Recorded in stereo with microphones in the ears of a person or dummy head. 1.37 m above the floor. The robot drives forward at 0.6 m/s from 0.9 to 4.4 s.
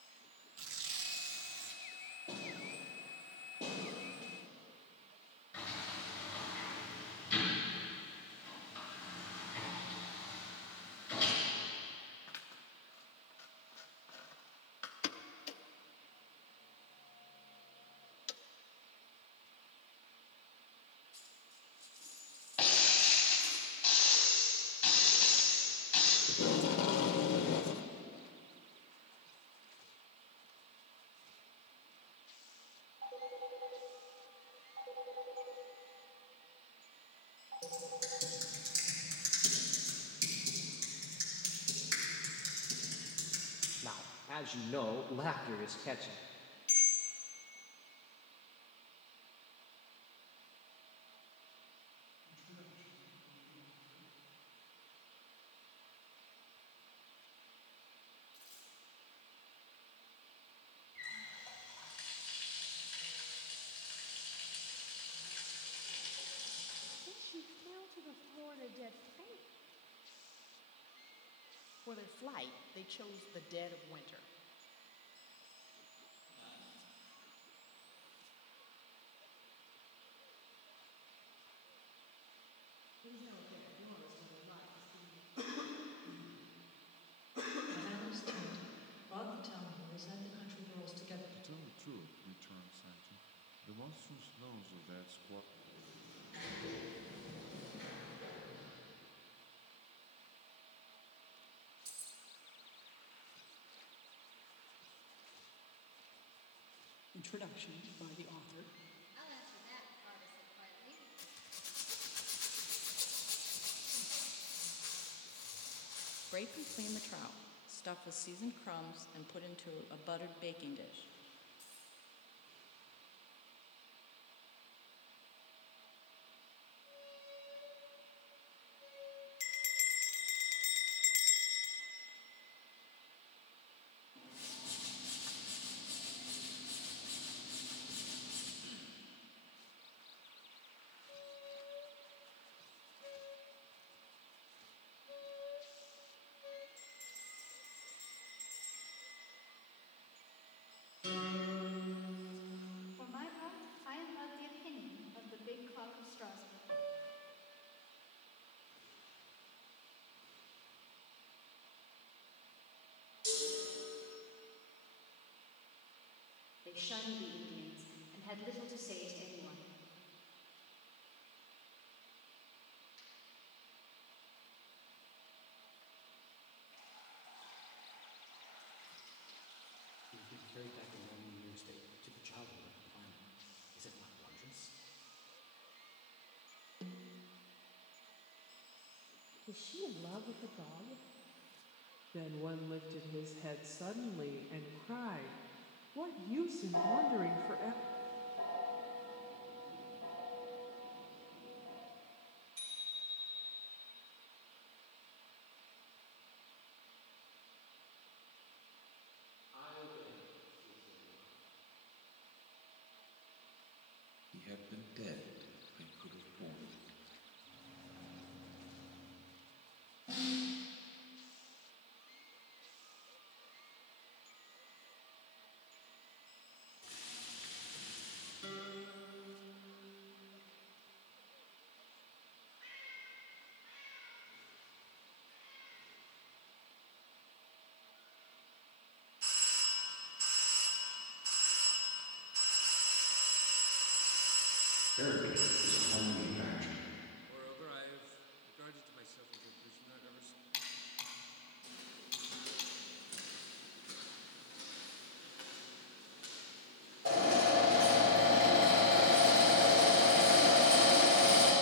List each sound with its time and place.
0.6 s tearing paper: 70° right (ahead or behind), 0.8 m; by 1.8 s 55° right (ahead or behind), 0.9 m
2.3 s a thud: 20° right (ahead or behind), 7 m; by 4.3 s 25° right (ahead or behind), 6 m
5.5 s a sliding door: 5° left (ahead or behind), 6 m
12.3 s scissors: 15° left (ahead or behind), 0.9 m
15.0 s a pop: 40° left (ahead or behind), 0.5 m
21.1 s a dropped coin: 15° right (ahead or behind), 1.7 m
22.6 s breaking glass: 10° left (ahead or behind), 3 m
26.3 s tape being pulled: 65° left (ahead or behind), 0.8 m
33.0 s a phone ringing: 50° right (ahead or behind), 1.6 m
37.6 s typing on a keyboard: 80° right, 3 m
43.8 s a man speaking: 5° right (ahead or behind), 0.6 m
46.7 s a bell: 10° left (ahead or behind), 4.5 m
52.2 s a man speaking: 75° right (ahead or behind), 6.5 m
58.3 s a dropped coin: 25° right (ahead or behind), 5 m
61.0 s a running tap: 5° left (ahead or behind), 3 m
67.1 s a woman speaking: 10° right (ahead or behind), 0.6 m
71.9 s a woman speaking: 25° left (ahead or behind), 0.6 m
76.3 s a man speaking: 85° right, 5.5 m
83.0 s a woman speaking: 60° right (ahead or behind), 1.6 m
85.4 s a cough: 35° right (ahead or behind), 2 m
87.7 s a woman speaking: centre (ahead or behind), 3.5 m
91.3 s a man speaking: 60° right (ahead or behind), 0.6 m
95.5 s a sliding door: 70° right (ahead or behind), 6 m
101.8 s keys jangling: 50° right (ahead or behind), 1.7 m
107.1 s a man speaking: 25° left (ahead or behind), 0.8 m
109.1 s a woman speaking: 45° right (ahead or behind), 2 m
111.2 s a zipper: 15° left (ahead or behind), 1.6 m
116.3 s a woman speaking: 35° left (ahead or behind), 0.5 m
121.6 s keys jangling: 10° right (ahead or behind), 4 m
126.9 s a squeak: 10° right (ahead or behind), 5.5 m
129.4 s a bell: 40° left (ahead or behind), 0.9 m
134.2 s a whoosh: 15° right (ahead or behind), 2 m
138.6 s throat clearing: 75° right (ahead or behind), 2 m
141.1 s a squeak: 25° left (ahead or behind), 0.7 m
146.8 s a bell: 85° right, 5 m
151.0 s a guitar: 50° right (ahead or behind), 7 m
153.0 s a woman speaking: 10° left (ahead or behind), 1.8 m
156.7 s a piano: 80° right, 1.0 m
163.2 s a chime: 65° right (ahead or behind), 4 m
166.7 s a woman speaking: 15° right (ahead or behind), 2.5 m
173.0 s a finger snap: 85° right, 5 m
176.7 s dripping: 40° right (ahead or behind), 6.5 m
180.1 s a man speaking: 20° left (ahead or behind), 1.2 m
186.8 s a snare drum: 30° right (ahead or behind), 0.7 m
189.5 s a woman speaking: 20° right (ahead or behind), 0.7 m
192.1 s a woman speaking: 15° right (ahead or behind), 0.7 m
196.7 s a bell: 65° right (ahead or behind), 4.5 m
202.6 s a bicycle bell: 65° right (ahead or behind), 4.5 m
209.5 s a man speaking: 85° right, 3.5 m
214.3 s a man speaking: 55° right (ahead or behind), 1.4 m
217.4 s a microwave: 15° right (ahead or behind), 3 m
220.1 s a snare drum: 15° right (ahead or behind), 5.5 m
226.8 s boiling: 45° right (ahead or behind), 4 m
228.4 s a guitar: 25° right (ahead or behind), 3 m
232.6 s a cat meowing: 75° right (ahead or behind), 4.5 m
239.2 s a doorbell: 55° right (ahead or behind), 1.8 m
245.0 s a man speaking: 70° right (ahead or behind), 4.5 m
247.3 s a man speaking: 75° right (ahead or behind), 0.8 m
249.3 s typing on a keyboard: 10° left (ahead or behind), 3 m
251.6 s footsteps: 35° right (ahead or behind), 3 m; by 258.1 s 80° right, 6.5 m
257.1 s a drill: 60° right (ahead or behind), 5 m